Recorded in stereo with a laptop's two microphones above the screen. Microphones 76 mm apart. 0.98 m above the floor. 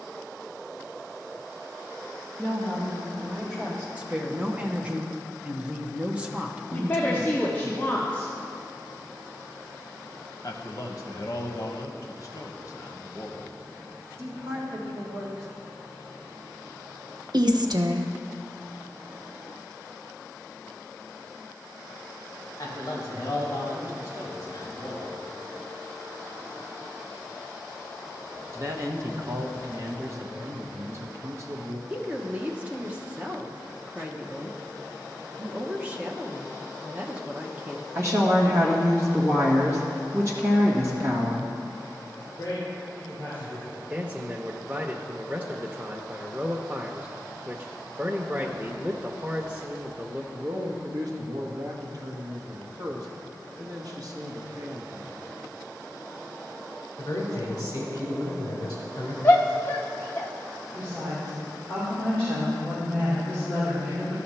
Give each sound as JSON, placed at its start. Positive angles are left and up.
{"t": 2.4, "sound": "a woman speaking", "side_deg": -20, "distance_m": 1.3}
{"t": 4.0, "sound": "a woman speaking", "side_deg": -15, "distance_m": 0.7}
{"t": 6.7, "sound": "a woman speaking", "side_deg": 25, "distance_m": 0.7}
{"t": 10.4, "sound": "a man speaking", "side_deg": 45, "distance_m": 1.0}
{"t": 14.2, "sound": "a woman speaking", "side_deg": -30, "distance_m": 1.7}
{"t": 17.3, "sound": "a woman speaking", "side_deg": -65, "distance_m": 0.8}
{"t": 22.6, "sound": "a man speaking", "side_deg": 45, "distance_m": 2.5}
{"t": 28.5, "sound": "a man speaking", "side_deg": -40, "distance_m": 1.0}
{"t": 31.9, "sound": "a woman speaking", "side_deg": -20, "distance_m": 0.8}
{"t": 38.0, "sound": "a woman speaking", "side_deg": -35, "distance_m": 1.6}
{"t": 42.4, "sound": "a man speaking", "side_deg": 50, "distance_m": 3.5}
{"t": 43.9, "sound": "a man speaking", "side_deg": -20, "distance_m": 0.6}
{"t": 50.3, "sound": "a man speaking", "side_deg": -55, "distance_m": 1.1}
{"t": 57.0, "sound": "a man speaking", "side_deg": 45, "distance_m": 3.5}
{"t": 59.2, "sound": "a shout", "side_deg": 25, "distance_m": 1.0}
{"t": 60.7, "sound": "a woman speaking", "side_deg": 20, "distance_m": 3.0}